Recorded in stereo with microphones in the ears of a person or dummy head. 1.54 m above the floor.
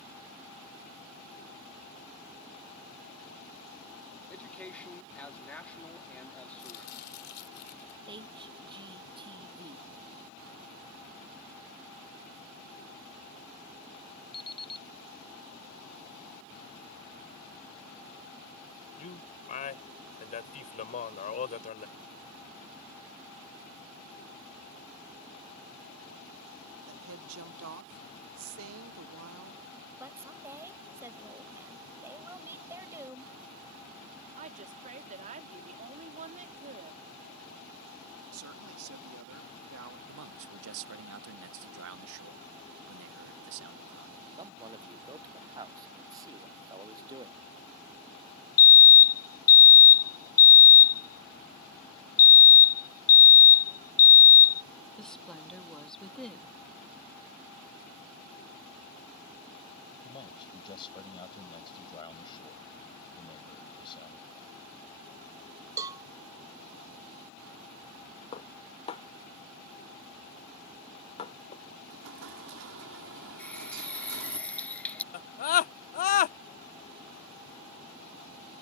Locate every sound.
4.3 s a man speaking: 5° left (ahead or behind)
6.6 s chopping: 60° left (ahead or behind)
8.1 s a woman speaking: 20° right (ahead or behind)
14.3 s an alarm clock: 20° left (ahead or behind)
19.0 s a man speaking: 40° left (ahead or behind)
26.9 s a woman speaking: 80° right
30.0 s a woman speaking: 15° right (ahead or behind)
34.4 s a woman speaking: 35° right (ahead or behind)
38.3 s a man speaking: 85° right
40.1 s a man speaking: 60° right (ahead or behind)
44.4 s a man speaking: 20° right (ahead or behind)
48.6 s a fire alarm: 45° left (ahead or behind)
55.0 s a woman speaking: 5° left (ahead or behind)
60.0 s a man speaking: 25° left (ahead or behind)
65.8 s a cowbell: 20° right (ahead or behind)
68.3 s dishes clattering: 30° left (ahead or behind)
71.9 s an explosion: 75° right (ahead or behind)
73.4 s a running tap: 5° left (ahead or behind)
75.1 s a scream: 45° left (ahead or behind)